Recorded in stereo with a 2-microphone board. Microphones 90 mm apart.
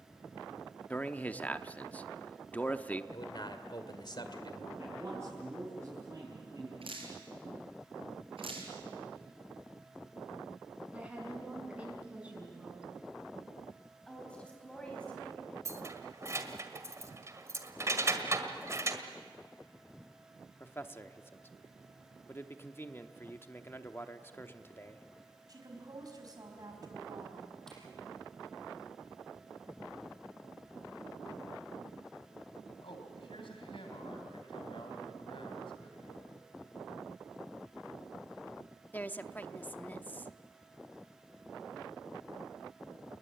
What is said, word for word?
During his absence, Dorothy would not have opened the subject anymore. At once, the wolf was aflame. I had no longer any pleasure in the world. Oh, it's just glorious. Professor, he said to me, would it be convenient for you to make an underwater excursion today? She composed herself after a while. There is a brightness in this.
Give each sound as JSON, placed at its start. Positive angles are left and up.
{"t": 0.9, "sound": "a man speaking", "side_deg": 15, "distance_m": 0.7}
{"t": 3.1, "sound": "a man speaking", "side_deg": 55, "distance_m": 2.0}
{"t": 4.8, "sound": "a man speaking", "side_deg": -30, "distance_m": 6.0}
{"t": 6.8, "sound": "dripping", "side_deg": -85, "distance_m": 8.5}
{"t": 10.9, "sound": "a woman speaking", "side_deg": -15, "distance_m": 5.5}
{"t": 14.1, "sound": "a woman speaking", "side_deg": 10, "distance_m": 4.0}
{"t": 15.7, "sound": "keys jangling", "side_deg": -35, "distance_m": 1.8}
{"t": 20.6, "sound": "a man speaking", "side_deg": 25, "distance_m": 0.9}
{"t": 25.5, "sound": "a woman speaking", "side_deg": -45, "distance_m": 5.0}
{"t": 27.7, "sound": "tapping", "side_deg": 5, "distance_m": 6.5}
{"t": 32.8, "sound": "a man speaking", "side_deg": 75, "distance_m": 3.0}
{"t": 38.9, "sound": "a woman speaking", "side_deg": 20, "distance_m": 0.9}